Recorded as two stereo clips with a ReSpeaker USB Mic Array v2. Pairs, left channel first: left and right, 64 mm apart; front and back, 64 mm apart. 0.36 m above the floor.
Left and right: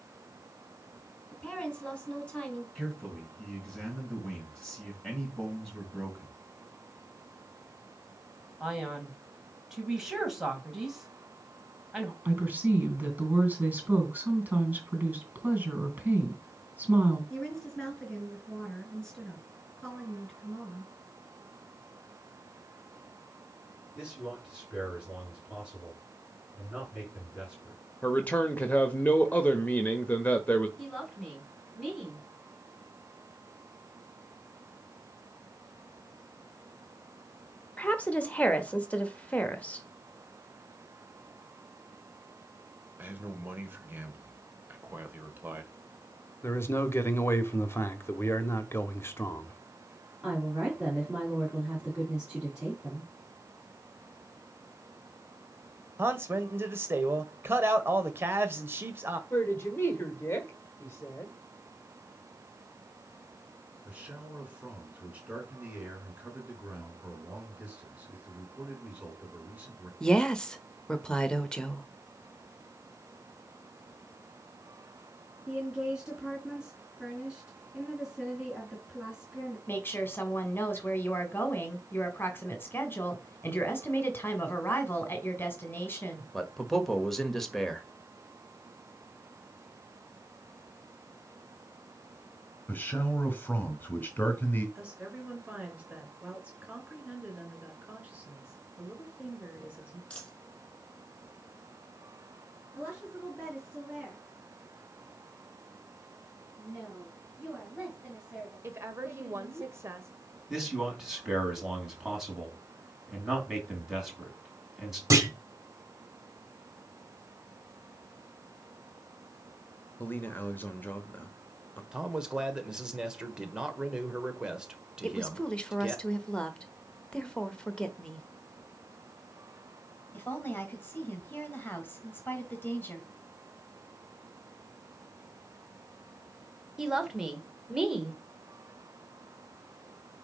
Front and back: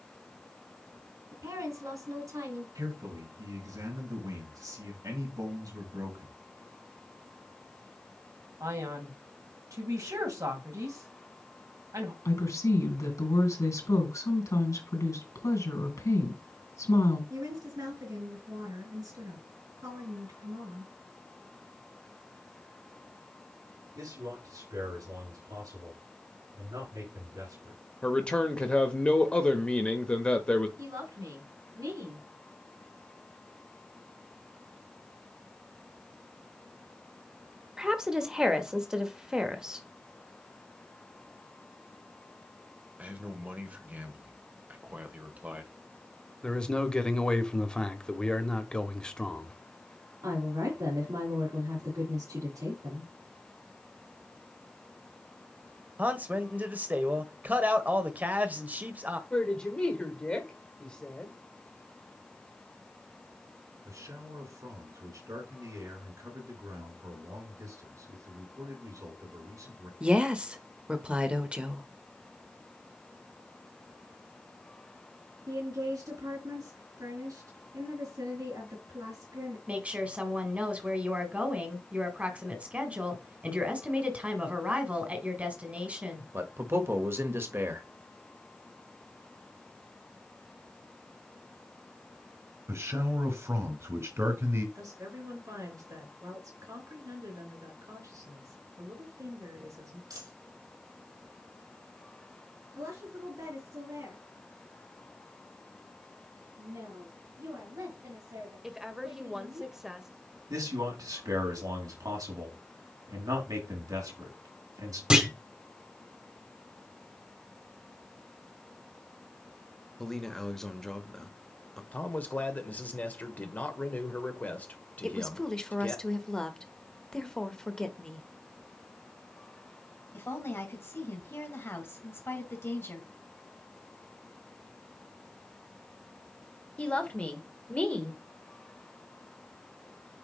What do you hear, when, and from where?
1.3 s a woman speaking: 165° left, 3 m
2.8 s a man speaking: 175° left, 4.5 m
8.6 s a man speaking: 170° right, 2 m
12.2 s a woman speaking: 25° right, 3 m
17.3 s a woman speaking: 175° left, 5 m
23.9 s a man speaking: 165° right, 5 m
28.0 s a man speaking: 55° left, 0.9 m
30.8 s a woman speaking: straight behind, 3.5 m
37.8 s a woman speaking: 115° left, 1.0 m
43.0 s a man speaking: 130° right, 1.5 m
46.4 s a man speaking: 70° left, 1.1 m
50.2 s a woman speaking: 170° right, 4 m
56.0 s a man speaking: 125° right, 1.3 m
59.3 s a woman speaking: 60° left, 1.5 m
63.9 s a man speaking: 160° right, 3.5 m
70.0 s a woman speaking: 140° left, 0.9 m
75.5 s a woman speaking: 165° right, 3.5 m
79.7 s a woman speaking: 120° left, 1.8 m
86.3 s a man speaking: 170° left, 1.3 m
92.7 s a man speaking: 145° left, 2.0 m
94.8 s a woman speaking: 160° right, 3.5 m
100.1 s a dropped coin: 165° left, 3.5 m
102.8 s a woman speaking: 170° right, 4 m
106.6 s a woman speaking: 160° right, 4 m
108.6 s a woman speaking: 100° right, 1.2 m
110.5 s a man speaking: 170° right, 3 m
115.1 s a clunk: 105° right, 1.7 m
120.0 s a man speaking: 75° left, 0.9 m
121.9 s a man speaking: 20° right, 1.2 m
125.0 s a woman speaking: 55° left, 1.0 m
130.1 s a woman speaking: 40° left, 2.0 m
136.8 s a woman speaking: 20° right, 1.5 m